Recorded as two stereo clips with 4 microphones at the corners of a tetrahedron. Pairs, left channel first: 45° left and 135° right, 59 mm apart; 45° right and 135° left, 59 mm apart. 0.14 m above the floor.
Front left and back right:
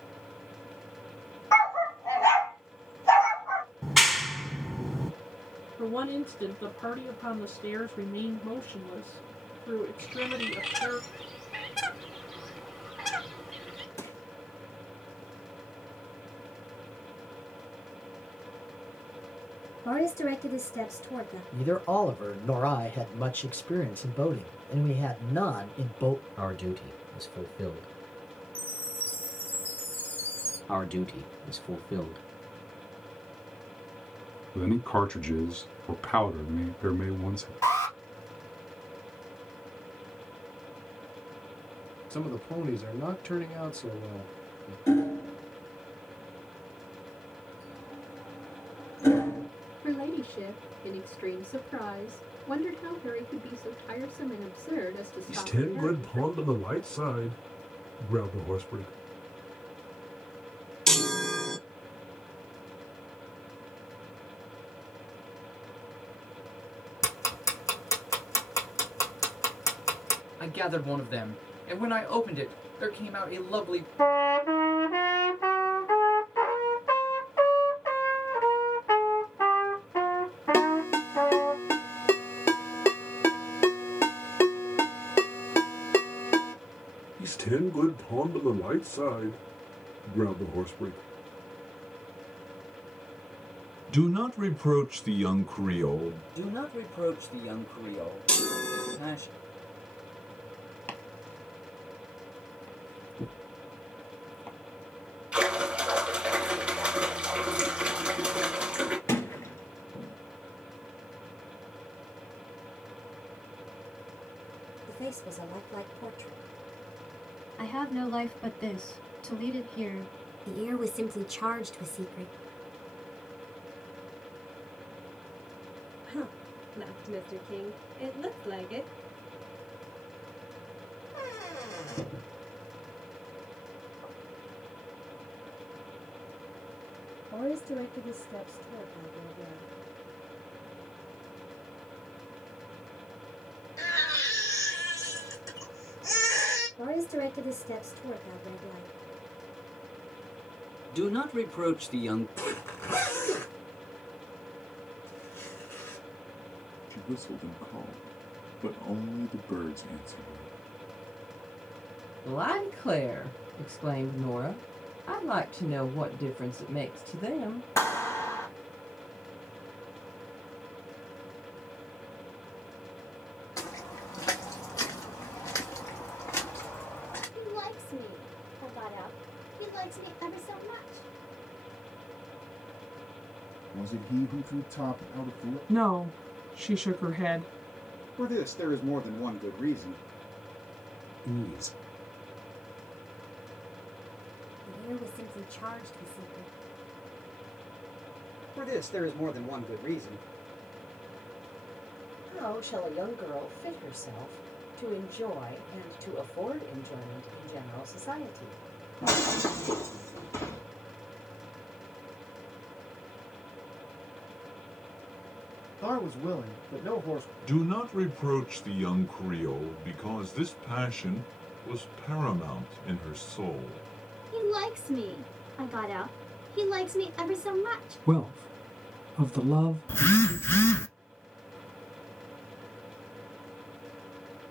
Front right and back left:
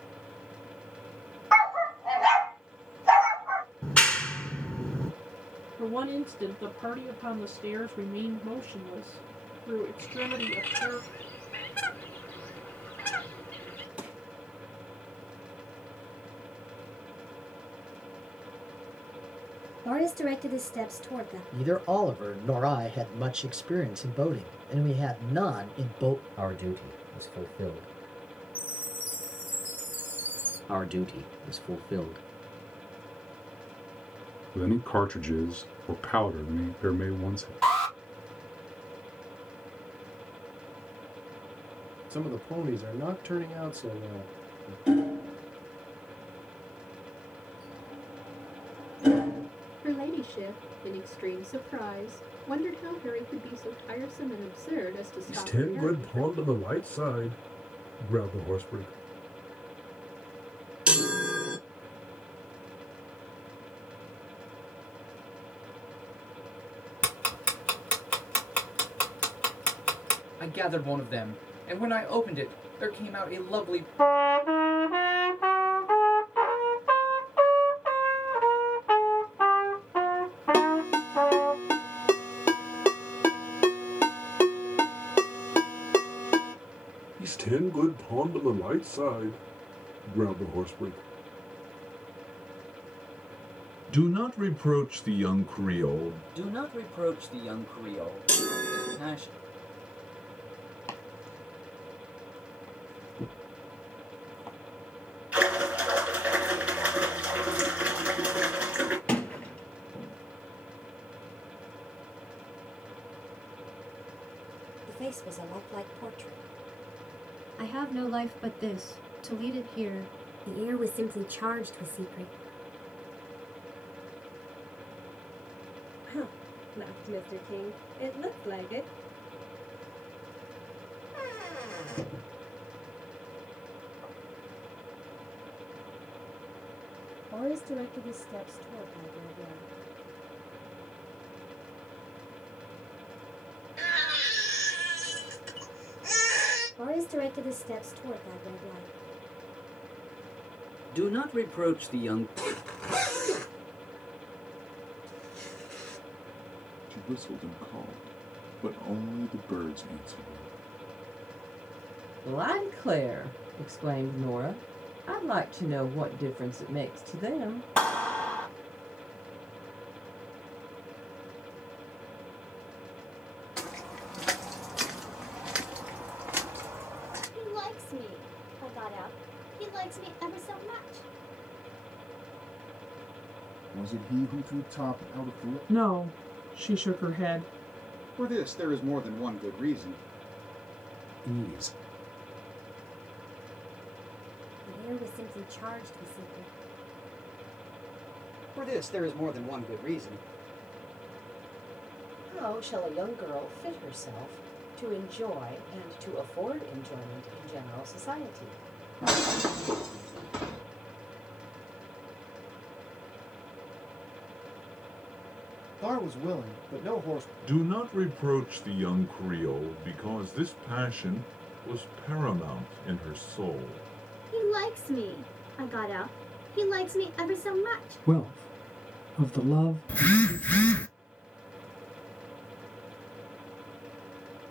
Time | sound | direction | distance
1.5 | a dog barking | 40° left | 1.8 m
3.8 | a clap | 45° right | 1.0 m
5.8 | a woman speaking | 85° left | 2.5 m
10.0 | a bird | 50° right | 1.5 m
14.0 | crushing | 65° left | 3.5 m
19.9 | a woman speaking | 40° left | 2.5 m
21.5 | a man speaking | 70° left | 1.2 m
26.4 | a man speaking | 130° left | 1.7 m
28.6 | a chime | 90° left | 2.5 m
30.7 | a man speaking | 95° left | 1.1 m
34.5 | a man speaking | 5° right | 1.1 m
37.6 | an alarm | 40° left | 2 m
42.1 | a man speaking | 100° left | 1.5 m
44.9 | hammering | 65° left | 2 m
49.8 | a woman speaking | 15° left | 1.7 m
55.3 | a man speaking | 15° right | 1.7 m
60.9 | a chime | 115° left | 0.9 m
67.0 | ticking | 30° left | 3.5 m
70.4 | a man speaking | straight ahead | 2.0 m
74.0 | a trumpet | 20° left | 2.5 m
80.5 | a ringtone | 5° left | 1.4 m
87.2 | a man speaking | 75° left | 2 m
93.9 | a man speaking | 160° left | 1.0 m
96.3 | a man speaking | 65° left | 3.5 m
98.3 | a chime | straight ahead | 1.1 m
100.9 | chopping | 5° right | 1.4 m
105.3 | a splash | 170° left | 1.6 m
109.1 | a sliding door | 25° left | 3 m
114.9 | a woman speaking | 40° left | 3 m
117.6 | a woman speaking | 75° left | 1.1 m
120.5 | a woman speaking | 140° left | 1.2 m
126.1 | a woman speaking | 75° right | 1.7 m
131.1 | a squeak | 30° left | 3.5 m
137.3 | a woman speaking | 55° left | 3 m
143.8 | a baby crying | 40° left | 3 m
146.8 | a woman speaking | 35° left | 3.5 m
150.9 | a man speaking | 30° right | 1.2 m
152.4 | a zipper | 30° left | 2.5 m
156.9 | a man speaking | 70° left | 3.5 m
162.2 | a woman speaking | 80° left | 1.4 m
167.8 | a clap | 30° left | 3 m
173.6 | footsteps | 35° left | 2 m
177.3 | a woman speaking | 45° left | 3.5 m
183.7 | a man speaking | 65° left | 4 m
185.7 | a woman speaking | 160° left | 1.7 m
188.2 | a man speaking | 70° left | 3.5 m
191.2 | a man speaking | 50° left | 3.5 m
194.7 | a woman speaking | 85° left | 1.4 m
198.6 | a man speaking | 35° left | 2.5 m
202.3 | a woman speaking | 35° left | 3.5 m
209.0 | breaking glass | 60° left | 2.5 m
215.8 | a man speaking | 45° left | 2.5 m
217.4 | a man speaking | 105° left | 1.2 m
224.3 | a woman speaking | 75° right | 1.7 m
228.1 | a man speaking | 85° right | 1.2 m
229.9 | a phone buzzing | 5° left | 0.6 m